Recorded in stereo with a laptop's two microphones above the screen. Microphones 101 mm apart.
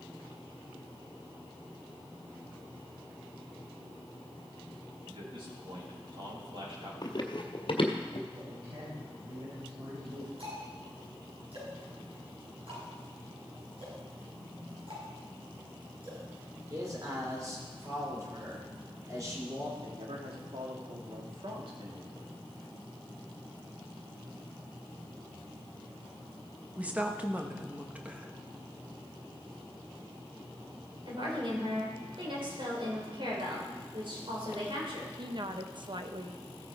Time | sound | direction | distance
5.0 | a man speaking | 60° right (ahead or behind) | 5.5 m
7.0 | running footsteps | 45° left (ahead or behind) | 1.4 m
8.3 | a man speaking | 60° right (ahead or behind) | 4.5 m
10.4 | ticking | 65° right (ahead or behind) | 7 m
16.7 | a man speaking | 35° right (ahead or behind) | 3 m
19.8 | a man speaking | 65° right (ahead or behind) | 1.9 m
26.8 | a woman speaking | 15° right (ahead or behind) | 1.0 m
31.1 | a woman speaking | 60° right (ahead or behind) | 3.5 m
35.2 | a woman speaking | 50° right (ahead or behind) | 0.9 m